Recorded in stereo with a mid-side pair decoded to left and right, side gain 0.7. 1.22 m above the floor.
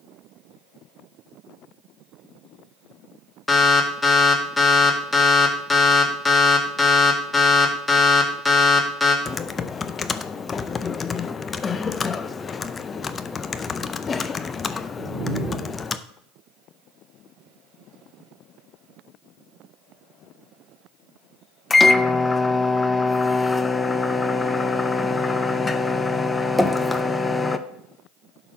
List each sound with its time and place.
3.5 s an alarm: 10° left, 2 m
9.2 s typing on a keyboard: 25° left, 0.6 m
15.0 s a whoosh: 10° right, 4 m
21.7 s a microwave: 20° left, 0.7 m
26.6 s dripping: 5° left, 0.8 m